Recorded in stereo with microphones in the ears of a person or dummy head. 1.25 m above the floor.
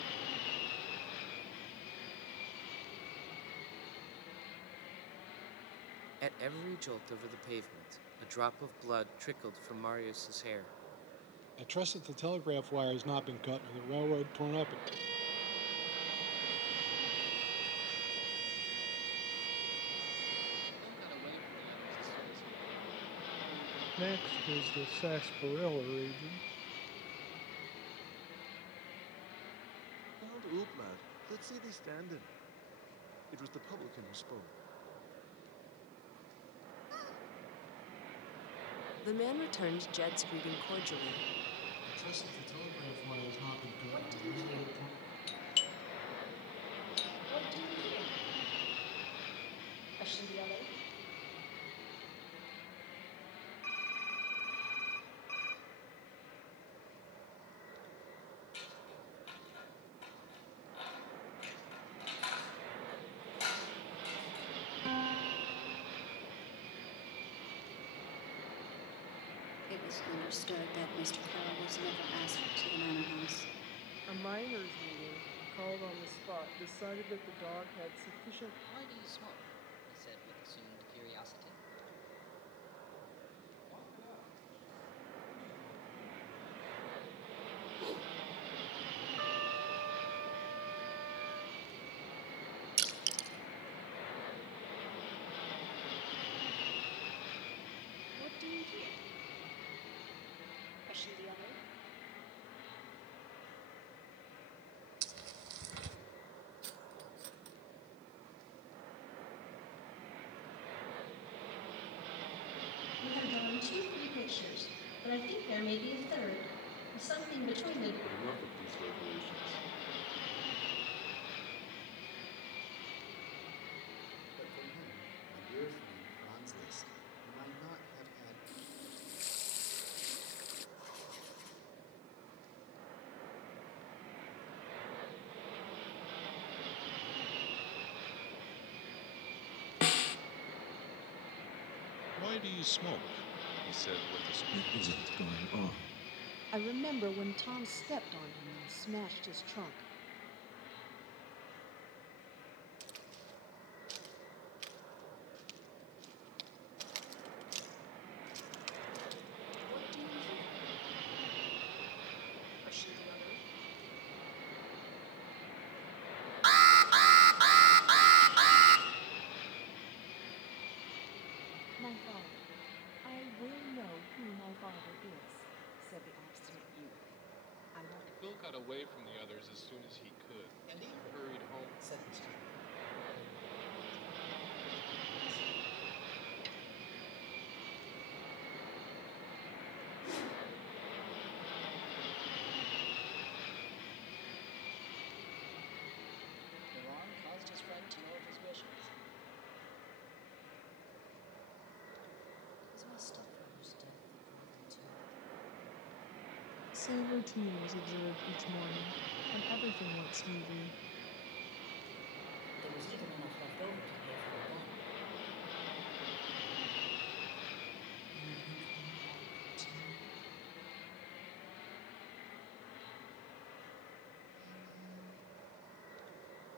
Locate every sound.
6.2 s a man speaking: 60° right (ahead or behind), 0.6 m
11.6 s a man speaking: 35° right (ahead or behind), 0.6 m
14.9 s a violin: 50° right (ahead or behind), 3.5 m
20.8 s a man speaking: 70° right (ahead or behind), 1.9 m
24.0 s a man speaking: 10° right (ahead or behind), 0.5 m
30.2 s a man speaking: 60° right (ahead or behind), 0.6 m
36.9 s a squeak: 65° right (ahead or behind), 3 m
39.0 s a woman speaking: 70° left (ahead or behind), 0.6 m
41.9 s a man speaking: 85° left, 9.5 m
43.9 s a woman speaking: 75° right (ahead or behind), 7 m
45.3 s a doorbell: 30° left (ahead or behind), 0.7 m
47.3 s a woman speaking: 60° left (ahead or behind), 5 m
53.6 s typing on a keyboard: 15° left (ahead or behind), 2 m
58.5 s scissors: 35° left (ahead or behind), 8.5 m
64.8 s a guitar: 35° right (ahead or behind), 2.5 m
69.7 s a woman speaking: 50° left (ahead or behind), 3 m
74.1 s a woman speaking: 10° right (ahead or behind), 1.3 m
78.7 s a man speaking: 25° left (ahead or behind), 3 m
83.7 s a man speaking: 30° left (ahead or behind), 7.5 m
87.8 s a whoosh: 25° right (ahead or behind), 1.9 m
89.2 s a trumpet: 70° right (ahead or behind), 4.5 m
92.8 s crushing: 55° right (ahead or behind), 2.0 m
98.2 s a woman speaking: 45° right (ahead or behind), 2.5 m
105.0 s tearing paper: 65° right (ahead or behind), 2 m
106.6 s cutlery clinking: 55° right (ahead or behind), 1.0 m
113.0 s a woman speaking: 65° left (ahead or behind), 7.5 m
118.0 s a man speaking: 30° left (ahead or behind), 3.5 m
124.4 s a man speaking: 85° left, 4 m
128.5 s a running tap: 50° left (ahead or behind), 0.6 m
130.8 s writing: 50° left (ahead or behind), 6 m
139.8 s a snare drum: 40° left (ahead or behind), 1.0 m
142.2 s a man speaking: 40° left (ahead or behind), 0.5 m
144.5 s a man speaking: 75° left (ahead or behind), 1.9 m
146.5 s a woman speaking: 15° right (ahead or behind), 1.1 m
152.8 s a crack: 40° right (ahead or behind), 2 m
159.7 s a woman speaking: 90° right, 4 m
166.4 s an alarm: 55° right (ahead or behind), 2 m
171.8 s a woman speaking: 5° left (ahead or behind), 1.7 m
178.2 s a man speaking: centre (ahead or behind), 2 m
180.7 s a man speaking: 40° right (ahead or behind), 4 m
186.4 s a snare drum: 60° right (ahead or behind), 3.5 m
190.0 s a whoosh: 60° left (ahead or behind), 3 m
196.7 s a man speaking: 40° right (ahead or behind), 2.5 m
202.6 s a woman speaking: 80° left, 5.5 m
206.7 s a woman speaking: 75° left (ahead or behind), 0.6 m
212.6 s a man speaking: 35° right (ahead or behind), 6.5 m
218.1 s a woman speaking: 70° left (ahead or behind), 9 m
224.3 s a phone buzzing: 60° right (ahead or behind), 4 m